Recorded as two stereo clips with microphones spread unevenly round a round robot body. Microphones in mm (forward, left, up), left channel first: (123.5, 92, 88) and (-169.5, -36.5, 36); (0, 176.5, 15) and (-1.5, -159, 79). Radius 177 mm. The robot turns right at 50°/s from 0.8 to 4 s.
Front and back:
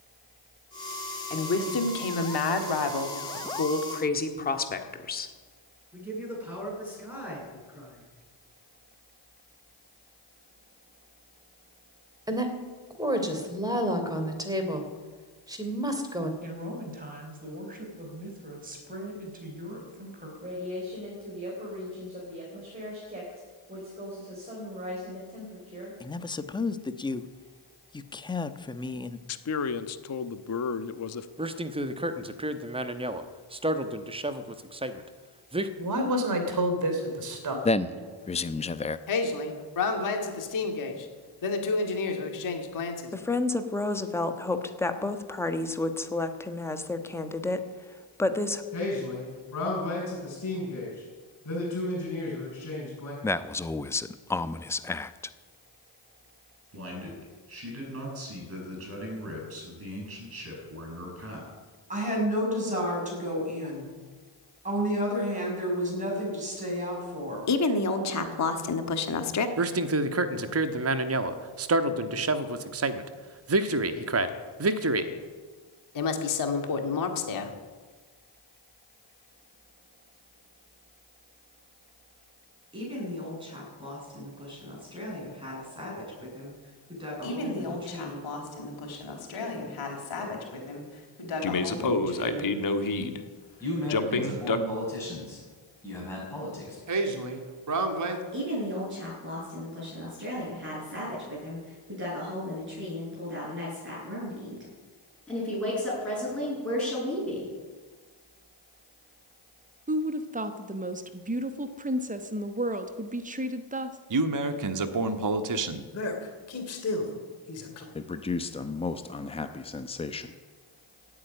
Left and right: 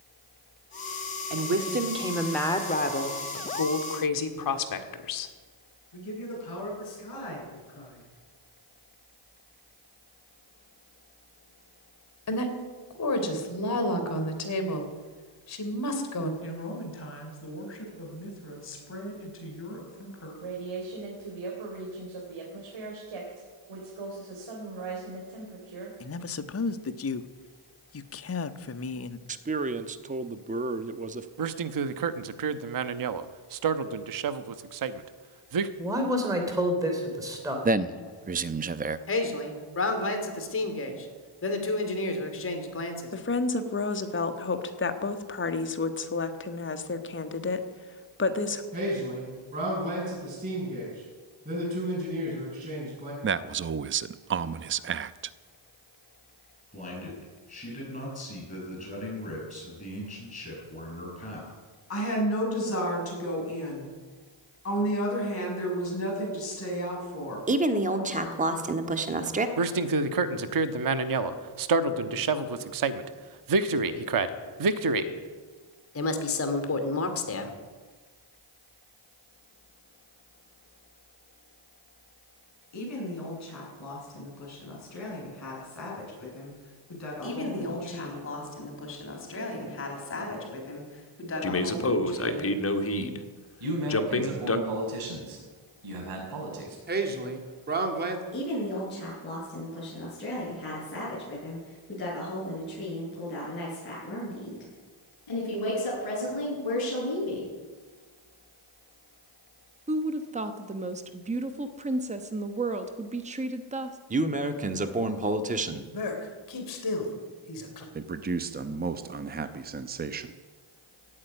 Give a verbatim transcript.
And with them came a mad rabble of gold-crazy prospectors. We give you the power of the sky, they cried. And that gorgeous lilac on the table, she must go. In Roman times, the worship of Mithra spread into Europe from Turkey. Radiation into the upper regions of the atmosphere is checked, which causes a sudden rise in the temperature. I never supposed that you, you cared for me. And experience told the bird it was a... Bursting through the curtains appeared the man in yellow, startled and disheveled with excitement. Vic... Why wasn't I told this at the start? Then, resumed Javert. Occasionally, Brown glanced at the steam gauge. Then the two engineers would exchange glances. The friends of Roosevelt hoped that both parties would select him as their candidate, but this... Occasionally, Brown glanced at the steam gauge. Then the two engineers would exchange glances. That was always an ominous act. Blinded, she did not see that the jutting ribs of the ancient ship were in her path. I had no desire to go in. On the other hand, there was nothing to stay out for. Even the old chap lost in the bush in Australia. Bursting through the curtains appeared the man in yellow, startled and disheveled with excitement. Victory, he cried. Victory! There must be some important marks there. Even the old chap lost in the bush in Australia had a savage with him who dug Even the old chap lost in the bush in Australia had a savage with him who dug You may suppose I paid no heed. You jumping duck politicians. You have mad politics. Occasionally, Brown glanced. Even the old chap lost in the bush in Australia had a savage with him who dug a hole in a tree and pulled out a nice fat worm to eat. And if he wakes up presently, where shall he be? Who would have thought that the most beautiful princess in the world would be treated thus? You Americans are born politicians. Merrick, keep still. He's a... It produced a most unhappy sensation.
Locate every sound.
1.3 s a woman speaking: 45° right, 1.6 m; by 5.3 s 90° left, 1.6 m
5.9 s a man speaking: 120° left, 8.5 m
12.3 s a woman speaking: 125° left, 2.5 m
16.4 s a woman speaking: 140° left, 4 m
20.4 s a woman speaking: 90° right, 4 m
26.0 s a man speaking: 105° left, 0.9 m
29.3 s a man speaking: 20° right, 0.9 m
31.4 s a man speaking: 100° right, 1.0 m
35.8 s a man speaking: 175° right, 3 m
37.6 s a man speaking: 40° right, 0.6 m
39.1 s a man speaking: 50° left, 2.5 m
43.1 s a woman speaking: 115° left, 1.3 m
48.7 s a man speaking: 20° right, 7.5 m
53.2 s a man speaking: 70° right, 0.6 m
56.7 s a man speaking: 155° left, 8.5 m
61.9 s a woman speaking: 140° left, 6.5 m
67.5 s a woman speaking: 20° right, 1.4 m
69.6 s a man speaking: 120° right, 1.1 m
76.0 s a woman speaking: 50° left, 2.0 m
82.7 s a woman speaking: 130° left, 8 m
87.2 s a woman speaking: 35° left, 4 m
91.4 s a man speaking: 50° left, 1.6 m
93.6 s a man speaking: 60° right, 6 m
96.9 s a man speaking: 155° right, 2.5 m
98.3 s a woman speaking: 150° left, 8 m
105.3 s a woman speaking: 110° left, 9.5 m
109.9 s a woman speaking: 165° right, 1.0 m
114.1 s a man speaking: 160° right, 1.3 m
115.9 s a man speaking: 70° left, 3 m
118.0 s a man speaking: 45° right, 0.8 m